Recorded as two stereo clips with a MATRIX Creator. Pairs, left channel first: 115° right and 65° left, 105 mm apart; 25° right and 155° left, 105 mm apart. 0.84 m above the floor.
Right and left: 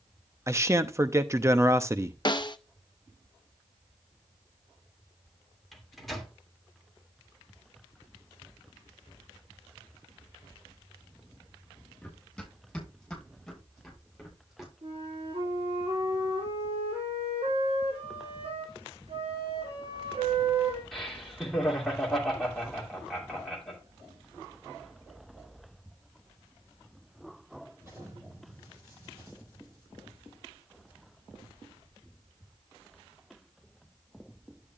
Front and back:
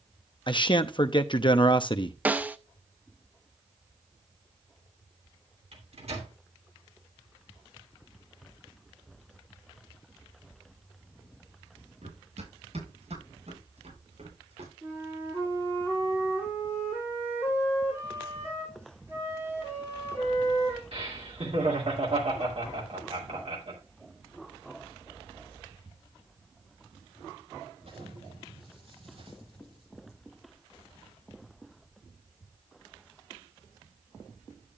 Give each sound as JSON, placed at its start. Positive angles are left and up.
{"t": 0.5, "sound": "a man speaking", "azimuth_deg": 10, "distance_m": 0.8}
{"t": 2.2, "sound": "a snare drum", "azimuth_deg": -135, "distance_m": 0.6}
{"t": 5.7, "sound": "a microwave", "azimuth_deg": 160, "distance_m": 2.5}
{"t": 12.0, "sound": "running footsteps", "azimuth_deg": 165, "distance_m": 9.0}
{"t": 14.8, "sound": "a flute", "azimuth_deg": 90, "distance_m": 7.0}
{"t": 20.9, "sound": "laughter", "azimuth_deg": 160, "distance_m": 2.5}
{"t": 27.8, "sound": "an explosion", "azimuth_deg": 135, "distance_m": 10.0}